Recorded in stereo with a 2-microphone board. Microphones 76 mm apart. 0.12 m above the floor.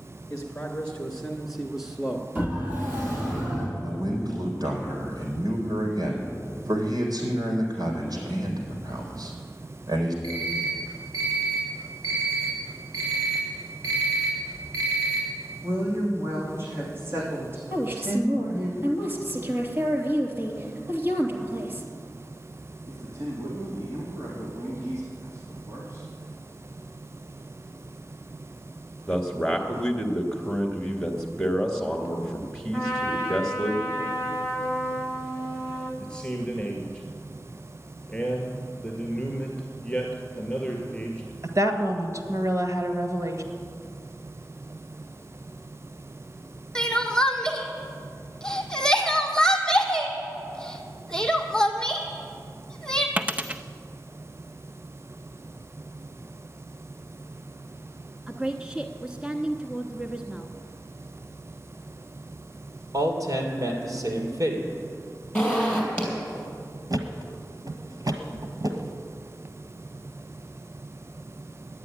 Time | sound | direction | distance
0.3 | a man speaking | 20° left (ahead or behind) | 1.6 m
2.4 | a siren | 25° right (ahead or behind) | 5 m
3.8 | a man speaking | 60° right (ahead or behind) | 4 m
10.2 | an alarm clock | 55° right (ahead or behind) | 6 m
15.6 | a woman speaking | 30° right (ahead or behind) | 6.5 m
17.7 | a woman speaking | 30° right (ahead or behind) | 3 m
22.9 | a man speaking | 35° right (ahead or behind) | 4.5 m
29.1 | a man speaking | 10° left (ahead or behind) | 1.9 m
32.7 | a trumpet | 10° right (ahead or behind) | 4 m
36.0 | a man speaking | 15° left (ahead or behind) | 1.8 m
41.4 | a woman speaking | 50° right (ahead or behind) | 1.6 m
46.8 | crying | 10° left (ahead or behind) | 1.6 m
53.2 | a dropped coin | 20° right (ahead or behind) | 0.6 m
58.3 | a woman speaking | 10° right (ahead or behind) | 1.1 m
62.9 | a man speaking | 50° right (ahead or behind) | 3 m
65.3 | a zipper | 15° left (ahead or behind) | 4 m
66.9 | a thud | 60° right (ahead or behind) | 1.3 m